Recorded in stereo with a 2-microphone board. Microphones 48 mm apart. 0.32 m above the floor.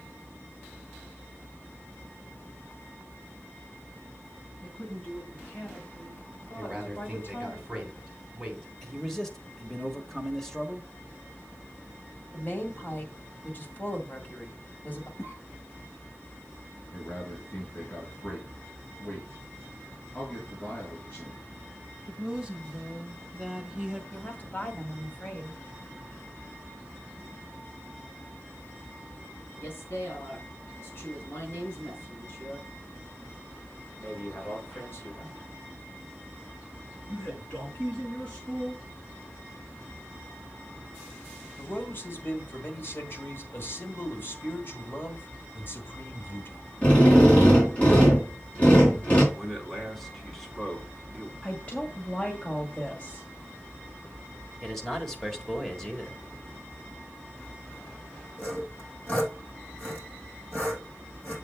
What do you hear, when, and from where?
4.6 s a woman speaking: 30° left (ahead or behind), 3 m; by 7.6 s 50° left (ahead or behind), 2.5 m
6.6 s a man speaking: 10° right (ahead or behind), 2.5 m
8.8 s a man speaking: 5° left (ahead or behind), 1.1 m
12.3 s a woman speaking: 35° left (ahead or behind), 2 m
15.2 s a cough: 50° left (ahead or behind), 6 m
16.9 s a man speaking: 35° left (ahead or behind), 3.5 m
22.1 s a woman speaking: 20° right (ahead or behind), 1.4 m
24.1 s a woman speaking: 35° left (ahead or behind), 2 m
29.5 s a woman speaking: 45° left (ahead or behind), 5 m
34.0 s a man speaking: 50° left (ahead or behind), 4 m
37.1 s a man speaking: 30° left (ahead or behind), 6 m
41.6 s a man speaking: 50° left (ahead or behind), 1.9 m
46.8 s a drill: 30° left (ahead or behind), 3.5 m
49.3 s a man speaking: 5° left (ahead or behind), 2.5 m
51.4 s a woman speaking: 25° left (ahead or behind), 1.8 m
54.6 s a man speaking: 5° left (ahead or behind), 1.5 m
58.4 s sawing: 35° left (ahead or behind), 3 m